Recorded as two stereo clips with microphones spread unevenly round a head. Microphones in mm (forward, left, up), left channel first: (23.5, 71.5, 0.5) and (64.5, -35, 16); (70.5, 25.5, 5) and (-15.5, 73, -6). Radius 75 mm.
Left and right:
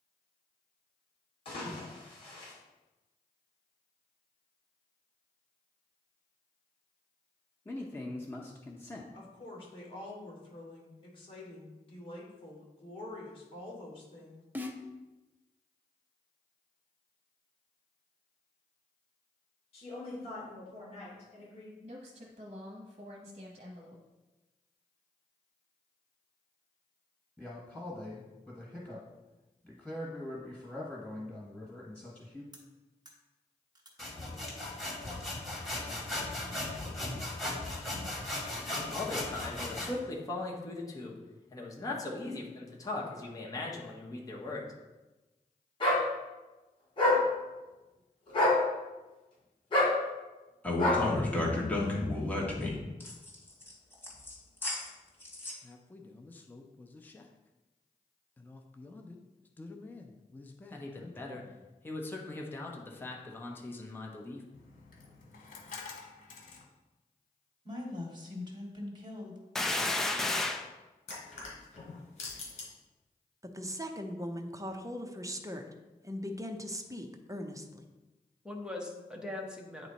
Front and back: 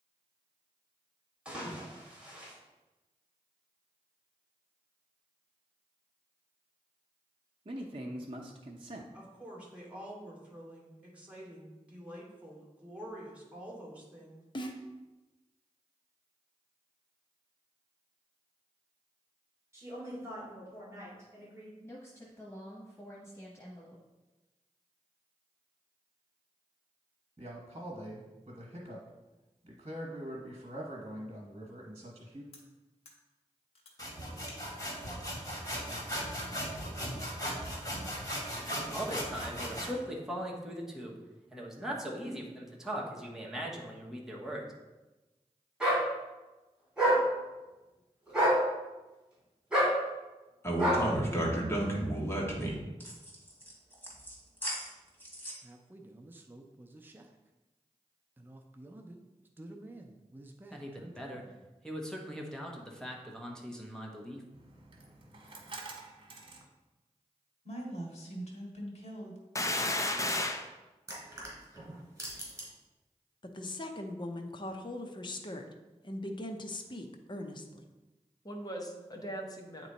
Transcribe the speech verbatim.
Many things must consent. Of course, they all were thrilling, exciting, delightful, glorious, all those things. The alcalde, with a hiccup, declared we would be forever going down the river in such a heap. All this time, they were swiftly falling through the tube, and it was not so easy for them to talk as you may imagine when you read their words. I will promise Doctor Duncan will let me. Halfway down the slope was a shack, and off beyond it stood a man with his back. Had he been better, he would certainly have doubted the fact of Auntie's and my belief. My love seemed to have been killed. But the second woman caught hold of her skirt and began to speak earnestly. One was a dancing mouse.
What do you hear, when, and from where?
1.4 s a splash: 70° left, 3 m
7.7 s a man speaking: straight behind, 0.6 m
9.1 s a woman speaking: 75° left, 2.5 m
14.6 s a snare drum: 10° left, 0.7 m
19.7 s a woman speaking: 90° left, 3.5 m
21.8 s a woman speaking: 100° right, 0.8 m
27.4 s a man speaking: 155° right, 1.0 m
32.5 s cutlery clinking: 15° right, 1.4 m
34.0 s sawing: 25° left, 2 m
38.9 s a man speaking: 70° left, 1.3 m
45.8 s a dog barking: 70° left, 3.5 m
50.6 s a man speaking: 35° left, 1.8 m
53.0 s tearing paper: 40° left, 2.0 m
55.6 s a man speaking: 140° left, 0.5 m
60.7 s a man speaking: 55° left, 1.1 m
64.5 s a dropped coin: 115° left, 1.2 m
67.7 s a woman speaking: 15° right, 1.8 m
69.5 s a gunshot: 30° left, 0.6 m
71.1 s crushing: 90° left, 3 m
73.4 s a woman speaking: 10° right, 0.7 m
78.5 s a woman speaking: 20° left, 1.1 m